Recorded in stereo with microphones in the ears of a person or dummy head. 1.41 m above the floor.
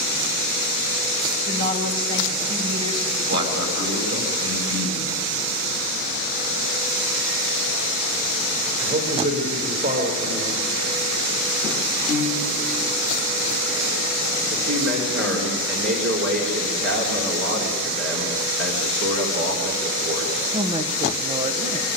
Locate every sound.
1.4 s a woman speaking: 40° right (ahead or behind), 4.5 m
3.2 s a man speaking: 70° right (ahead or behind), 8 m
8.8 s a man speaking: 65° right (ahead or behind), 4.5 m
12.1 s a piano: 85° right, 6 m
14.5 s a man speaking: 80° right, 4 m
20.5 s a woman speaking: 30° right (ahead or behind), 1.3 m